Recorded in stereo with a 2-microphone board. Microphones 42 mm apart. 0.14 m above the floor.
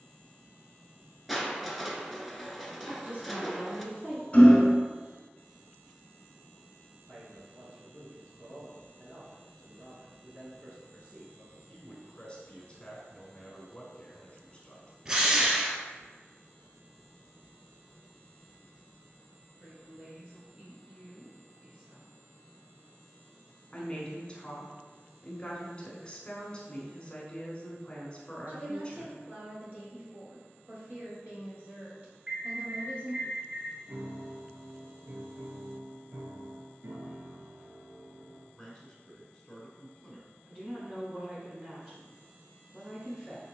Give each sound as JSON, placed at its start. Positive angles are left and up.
{"t": 1.3, "sound": "crushing", "side_deg": -5, "distance_m": 0.6}
{"t": 2.9, "sound": "a woman speaking", "side_deg": -30, "distance_m": 1.8}
{"t": 4.3, "sound": "hammering", "side_deg": 25, "distance_m": 1.2}
{"t": 7.1, "sound": "a man speaking", "side_deg": -50, "distance_m": 1.9}
{"t": 11.7, "sound": "a man speaking", "side_deg": 20, "distance_m": 1.0}
{"t": 15.1, "sound": "a drill", "side_deg": -15, "distance_m": 1.4}
{"t": 19.6, "sound": "a woman speaking", "side_deg": -10, "distance_m": 1.5}
{"t": 23.7, "sound": "a woman speaking", "side_deg": 20, "distance_m": 1.1}
{"t": 28.5, "sound": "a woman speaking", "side_deg": -40, "distance_m": 1.8}
{"t": 32.3, "sound": "an alarm", "side_deg": -35, "distance_m": 0.9}
{"t": 33.9, "sound": "a piano", "side_deg": -65, "distance_m": 0.6}
{"t": 38.6, "sound": "a man speaking", "side_deg": 10, "distance_m": 1.1}
{"t": 40.5, "sound": "a woman speaking", "side_deg": -25, "distance_m": 1.7}